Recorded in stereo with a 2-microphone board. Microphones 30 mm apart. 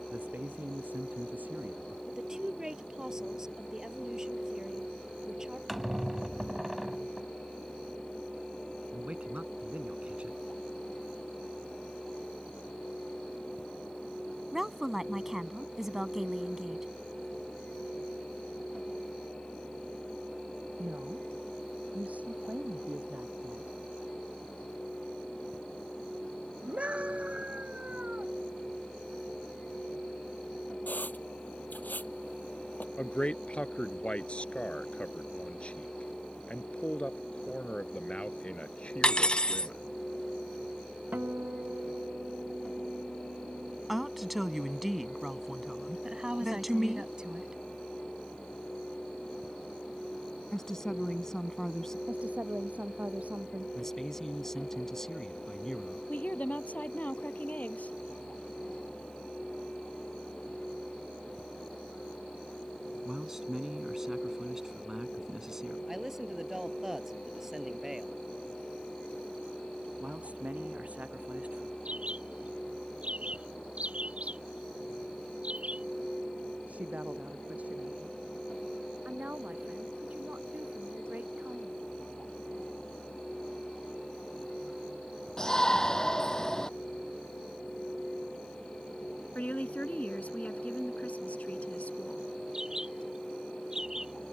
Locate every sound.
0.1 s a man speaking: 75° right (ahead or behind)
2.1 s a woman speaking: 25° right (ahead or behind)
5.7 s a squeak: 5° right (ahead or behind)
8.9 s a man speaking: 45° right (ahead or behind)
14.5 s a woman speaking: 10° right (ahead or behind)
20.8 s a woman speaking: 60° right (ahead or behind)
26.6 s a scream: 45° right (ahead or behind)
30.9 s a squeak: 80° left
33.0 s a man speaking: 40° left (ahead or behind)
39.0 s cutlery clinking: 35° left (ahead or behind)
41.1 s a guitar: 80° right
43.9 s a woman speaking: 5° right (ahead or behind)
46.0 s a woman speaking: 30° right (ahead or behind)
50.5 s a woman speaking: 20° left (ahead or behind)
52.1 s a woman speaking: 55° right (ahead or behind)
53.8 s a man speaking: 15° left (ahead or behind)
56.1 s a woman speaking: 55° left (ahead or behind)
63.0 s a man speaking: 20° right (ahead or behind)
65.9 s a man speaking: 15° right (ahead or behind)
70.0 s a man speaking: 45° right (ahead or behind)
71.8 s a bird: 45° right (ahead or behind)
76.7 s a woman speaking: 50° right (ahead or behind)
79.0 s a woman speaking: 60° right (ahead or behind)
85.4 s a shout: 20° left (ahead or behind)
89.3 s a woman speaking: 55° left (ahead or behind)
92.5 s a bird: 20° right (ahead or behind)